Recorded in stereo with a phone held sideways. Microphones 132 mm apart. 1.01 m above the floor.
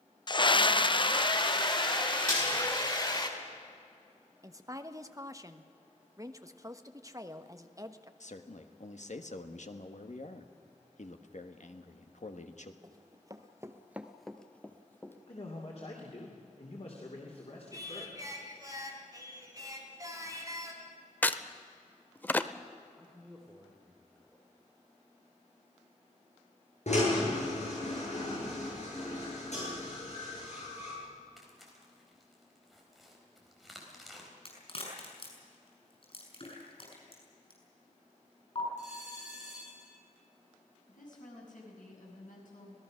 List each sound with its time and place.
0.3 s a scream: 35° left (ahead or behind), 0.5 m
2.3 s frying: 80° left, 9.5 m
4.4 s a woman speaking: 25° right (ahead or behind), 1.1 m
8.2 s a man speaking: 65° left (ahead or behind), 1.5 m
12.8 s running footsteps: 25° right (ahead or behind), 2 m; by 15.2 s 15° left (ahead or behind), 2 m
15.3 s a man speaking: 50° left (ahead or behind), 3 m
17.7 s singing: 25° right (ahead or behind), 3 m
21.2 s a crack: 15° left (ahead or behind), 0.7 m
23.0 s a man speaking: 5° left (ahead or behind), 3 m
26.9 s a drill: 60° left (ahead or behind), 9.5 m
31.4 s tearing paper: centre (ahead or behind), 4 m
34.5 s a crack: 45° left (ahead or behind), 6 m
38.8 s a bell: 65° left (ahead or behind), 6.5 m
40.9 s a woman speaking: 80° left, 7 m